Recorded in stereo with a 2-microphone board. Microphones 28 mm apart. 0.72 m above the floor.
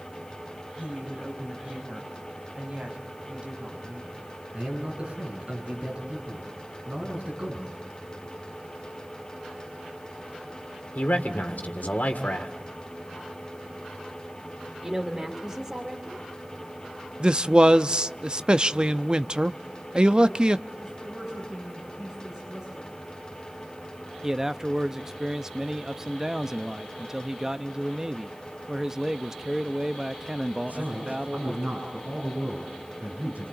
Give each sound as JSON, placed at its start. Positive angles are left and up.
{"t": 0.8, "sound": "a woman speaking", "side_deg": -40, "distance_m": 4.5}
{"t": 4.5, "sound": "a man speaking", "side_deg": -40, "distance_m": 7.5}
{"t": 10.9, "sound": "a man speaking", "side_deg": 75, "distance_m": 1.6}
{"t": 14.8, "sound": "a woman speaking", "side_deg": -20, "distance_m": 2.5}
{"t": 17.2, "sound": "a man speaking", "side_deg": -35, "distance_m": 0.6}
{"t": 20.8, "sound": "a woman speaking", "side_deg": -15, "distance_m": 8.5}
{"t": 24.2, "sound": "a man speaking", "side_deg": -20, "distance_m": 0.5}
{"t": 30.6, "sound": "a man speaking", "side_deg": -80, "distance_m": 6.0}